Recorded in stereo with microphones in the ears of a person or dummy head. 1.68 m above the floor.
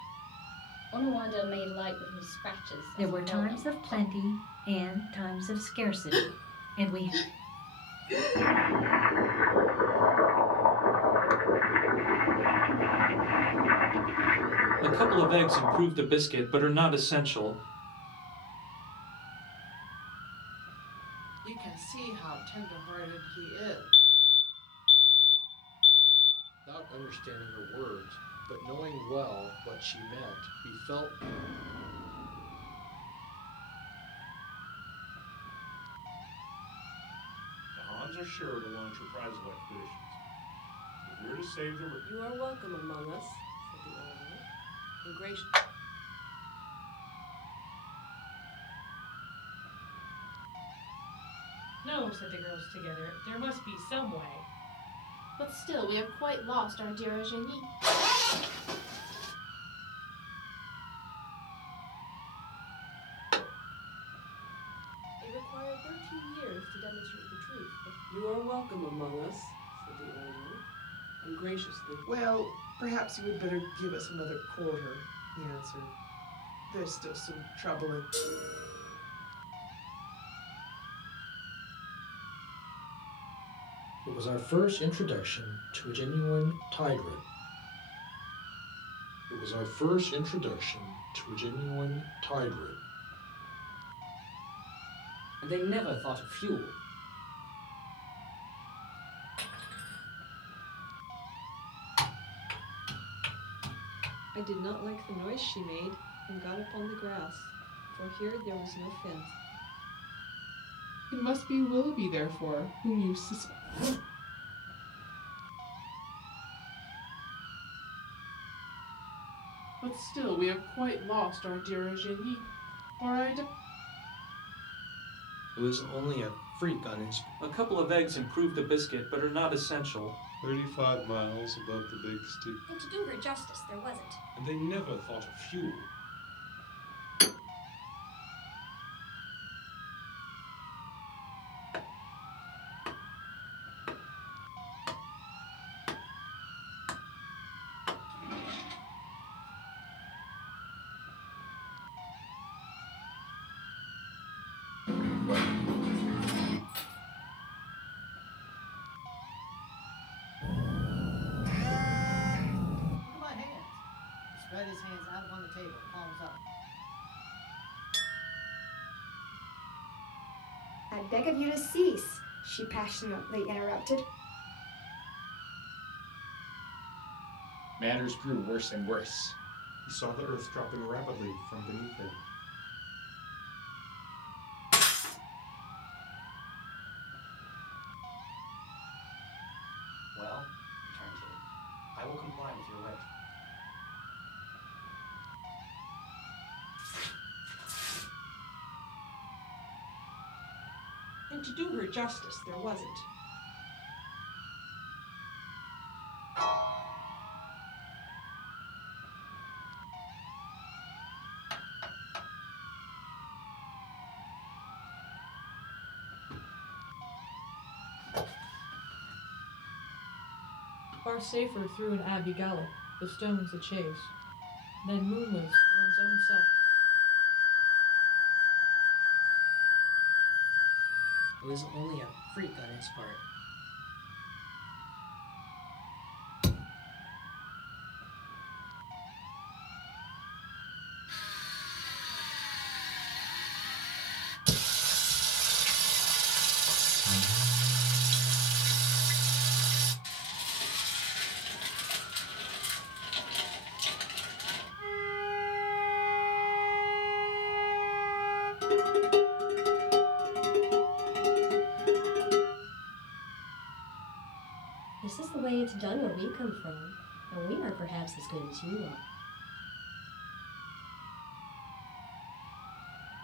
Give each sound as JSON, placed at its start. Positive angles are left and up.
{"t": 0.9, "sound": "a woman speaking", "side_deg": 20, "distance_m": 1.5}
{"t": 3.0, "sound": "a woman speaking", "side_deg": -5, "distance_m": 0.5}
{"t": 6.1, "sound": "a gasp", "side_deg": 40, "distance_m": 0.5}
{"t": 8.3, "sound": "boiling", "side_deg": 65, "distance_m": 0.7}
{"t": 14.8, "sound": "a man speaking", "side_deg": -30, "distance_m": 0.9}
{"t": 21.4, "sound": "a woman speaking", "side_deg": -70, "distance_m": 0.7}
{"t": 23.9, "sound": "a fire alarm", "side_deg": 40, "distance_m": 0.5}
{"t": 26.7, "sound": "a man speaking", "side_deg": -45, "distance_m": 0.7}
{"t": 31.2, "sound": "an explosion", "side_deg": 40, "distance_m": 1.4}
{"t": 37.7, "sound": "a man speaking", "side_deg": -45, "distance_m": 1.1}
{"t": 42.0, "sound": "a woman speaking", "side_deg": -5, "distance_m": 0.6}
{"t": 45.5, "sound": "a clap", "side_deg": 0, "distance_m": 0.9}
{"t": 51.8, "sound": "a woman speaking", "side_deg": 35, "distance_m": 1.3}
{"t": 55.4, "sound": "a woman speaking", "side_deg": 25, "distance_m": 0.9}
{"t": 57.8, "sound": "a zipper", "side_deg": 10, "distance_m": 0.8}
{"t": 63.3, "sound": "a clap", "side_deg": -30, "distance_m": 0.7}
{"t": 65.2, "sound": "a woman speaking", "side_deg": 30, "distance_m": 0.7}
{"t": 68.1, "sound": "a woman speaking", "side_deg": -25, "distance_m": 1.1}
{"t": 72.1, "sound": "a woman speaking", "side_deg": -55, "distance_m": 0.8}
{"t": 78.1, "sound": "a chime", "side_deg": 30, "distance_m": 1.4}
{"t": 84.1, "sound": "a man speaking", "side_deg": 30, "distance_m": 0.6}
{"t": 89.3, "sound": "a man speaking", "side_deg": -25, "distance_m": 1.1}
{"t": 95.4, "sound": "a man speaking", "side_deg": -15, "distance_m": 0.7}
{"t": 99.4, "sound": "cutlery clinking", "side_deg": -20, "distance_m": 1.0}
{"t": 102.0, "sound": "typing on a keyboard", "side_deg": 15, "distance_m": 1.6}
{"t": 104.3, "sound": "a woman speaking", "side_deg": -50, "distance_m": 0.8}
{"t": 111.1, "sound": "a woman speaking", "side_deg": 25, "distance_m": 1.7}
{"t": 113.6, "sound": "a zipper", "side_deg": -20, "distance_m": 0.9}
{"t": 119.8, "sound": "a woman speaking", "side_deg": 10, "distance_m": 0.6}
{"t": 122.4, "sound": "a whoosh", "side_deg": -25, "distance_m": 0.9}
{"t": 125.6, "sound": "a man speaking", "side_deg": 5, "distance_m": 0.7}
{"t": 127.4, "sound": "a man speaking", "side_deg": -30, "distance_m": 0.6}
{"t": 130.4, "sound": "a man speaking", "side_deg": 50, "distance_m": 0.7}
{"t": 132.7, "sound": "a woman speaking", "side_deg": -55, "distance_m": 0.8}
{"t": 134.4, "sound": "a man speaking", "side_deg": 40, "distance_m": 1.0}
{"t": 137.2, "sound": "hammering", "side_deg": 40, "distance_m": 1.7}
{"t": 141.7, "sound": "chopping", "side_deg": 0, "distance_m": 0.7}
{"t": 148.1, "sound": "a drawer", "side_deg": -15, "distance_m": 0.8}
{"t": 154.9, "sound": "a dropped coin", "side_deg": 20, "distance_m": 1.1}
{"t": 156.7, "sound": "keys jangling", "side_deg": 15, "distance_m": 1.1}
{"t": 160.4, "sound": "a phone buzzing", "side_deg": -20, "distance_m": 1.7}
{"t": 163.1, "sound": "a man speaking", "side_deg": 20, "distance_m": 1.0}
{"t": 167.9, "sound": "a clink", "side_deg": 0, "distance_m": 1.2}
{"t": 170.9, "sound": "a woman speaking", "side_deg": 45, "distance_m": 0.9}
{"t": 177.8, "sound": "a man speaking", "side_deg": -65, "distance_m": 0.9}
{"t": 179.9, "sound": "a man speaking", "side_deg": 85, "distance_m": 0.6}
{"t": 184.7, "sound": "breaking glass", "side_deg": 25, "distance_m": 0.9}
{"t": 190.2, "sound": "a man speaking", "side_deg": 30, "distance_m": 1.3}
{"t": 196.8, "sound": "tearing paper", "side_deg": 15, "distance_m": 0.7}
{"t": 201.3, "sound": "a woman speaking", "side_deg": 5, "distance_m": 0.8}
{"t": 206.3, "sound": "a piano", "side_deg": -40, "distance_m": 1.3}
{"t": 211.5, "sound": "knocking", "side_deg": 20, "distance_m": 1.7}
{"t": 216.3, "sound": "a thud", "side_deg": -20, "distance_m": 1.0}
{"t": 221.1, "sound": "a woman speaking", "side_deg": 30, "distance_m": 0.7}
{"t": 225.5, "sound": "a flute", "side_deg": 25, "distance_m": 1.1}
{"t": 231.4, "sound": "a man speaking", "side_deg": -60, "distance_m": 0.9}
{"t": 236.4, "sound": "a thud", "side_deg": 0, "distance_m": 1.7}
{"t": 241.1, "sound": "crushing", "side_deg": 50, "distance_m": 0.7}
{"t": 244.5, "sound": "singing", "side_deg": -75, "distance_m": 0.8}
{"t": 250.0, "sound": "dishes clattering", "side_deg": 30, "distance_m": 1.1}
{"t": 254.8, "sound": "a flute", "side_deg": -15, "distance_m": 1.9}
{"t": 258.6, "sound": "dishes clattering", "side_deg": 30, "distance_m": 0.8}
{"t": 265.0, "sound": "a woman speaking", "side_deg": -35, "distance_m": 1.4}